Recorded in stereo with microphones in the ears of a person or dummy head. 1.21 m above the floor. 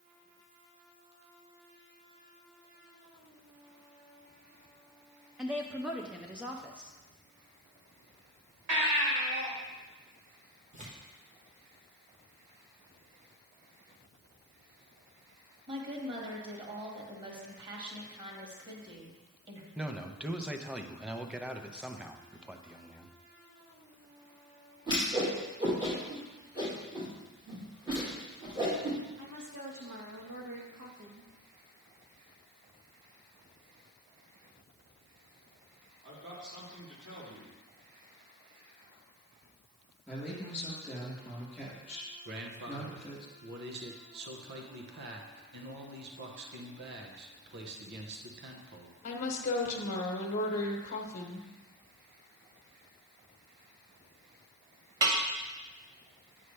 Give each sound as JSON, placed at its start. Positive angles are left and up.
{"t": 5.4, "sound": "a woman speaking", "side_deg": -5, "distance_m": 0.6}
{"t": 8.7, "sound": "a baby crying", "side_deg": -65, "distance_m": 2.5}
{"t": 10.7, "sound": "tearing paper", "side_deg": -35, "distance_m": 1.3}
{"t": 15.7, "sound": "a woman speaking", "side_deg": -30, "distance_m": 1.8}
{"t": 19.8, "sound": "a man speaking", "side_deg": -5, "distance_m": 0.6}
{"t": 24.9, "sound": "a whoosh", "side_deg": -25, "distance_m": 2.0}
{"t": 29.2, "sound": "a woman speaking", "side_deg": -65, "distance_m": 1.4}
{"t": 36.0, "sound": "a man speaking", "side_deg": -60, "distance_m": 3.5}
{"t": 40.1, "sound": "a man speaking", "side_deg": -10, "distance_m": 3.0}
{"t": 42.2, "sound": "a man speaking", "side_deg": -60, "distance_m": 1.0}
{"t": 49.0, "sound": "a woman speaking", "side_deg": 55, "distance_m": 1.1}
{"t": 55.0, "sound": "a snare drum", "side_deg": -25, "distance_m": 1.2}